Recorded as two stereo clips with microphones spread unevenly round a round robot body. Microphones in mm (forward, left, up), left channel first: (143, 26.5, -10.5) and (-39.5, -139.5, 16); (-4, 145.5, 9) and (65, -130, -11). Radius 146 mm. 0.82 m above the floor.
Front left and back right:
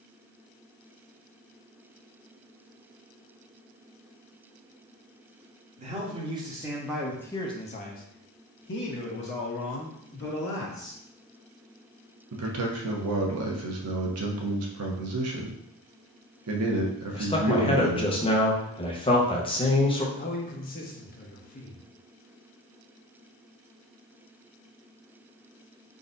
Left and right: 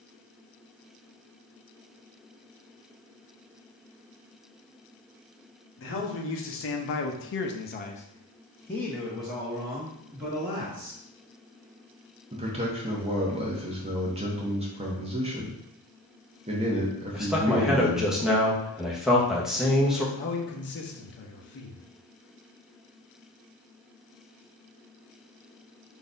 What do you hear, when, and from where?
5.8 s a man speaking: 155° left, 1.1 m; by 11.0 s straight ahead, 1.9 m
12.3 s a man speaking: 140° right, 1.0 m
17.1 s a man speaking: 5° left, 1.0 m
20.1 s a man speaking: 65° left, 0.7 m